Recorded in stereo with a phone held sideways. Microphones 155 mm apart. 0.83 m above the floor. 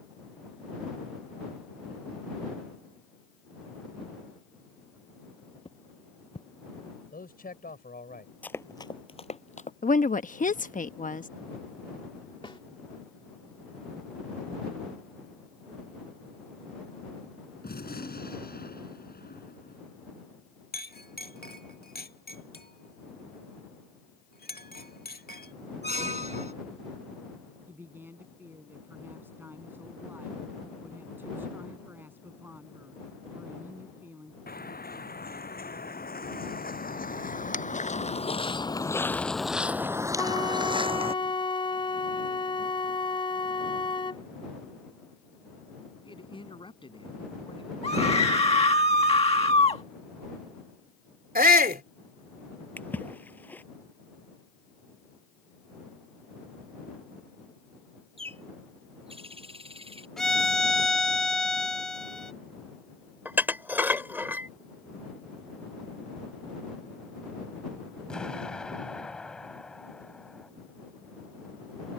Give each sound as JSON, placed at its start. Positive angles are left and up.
{"t": 5.7, "sound": "footsteps", "side_deg": 35}
{"t": 7.1, "sound": "a man speaking", "side_deg": 75}
{"t": 8.4, "sound": "running footsteps", "side_deg": 10}
{"t": 9.8, "sound": "a woman speaking", "side_deg": 55}
{"t": 12.4, "sound": "a snare drum", "side_deg": 35}
{"t": 17.6, "sound": "a gunshot", "side_deg": 85}
{"t": 20.7, "sound": "a clink", "side_deg": 85}
{"t": 25.8, "sound": "a squeak", "side_deg": -45}
{"t": 27.7, "sound": "a woman speaking", "side_deg": -15}
{"t": 34.5, "sound": "footsteps", "side_deg": 80}
{"t": 40.1, "sound": "a flute", "side_deg": 30}
{"t": 46.0, "sound": "a man speaking", "side_deg": 35}
{"t": 47.8, "sound": "a scream", "side_deg": 40}
{"t": 51.4, "sound": "a shout", "side_deg": -70}
{"t": 52.8, "sound": "a splash", "side_deg": 10}
{"t": 58.2, "sound": "a bird", "side_deg": -35}
{"t": 60.2, "sound": "a violin", "side_deg": 5}
{"t": 63.2, "sound": "dishes clattering", "side_deg": -10}
{"t": 68.1, "sound": "an explosion", "side_deg": 5}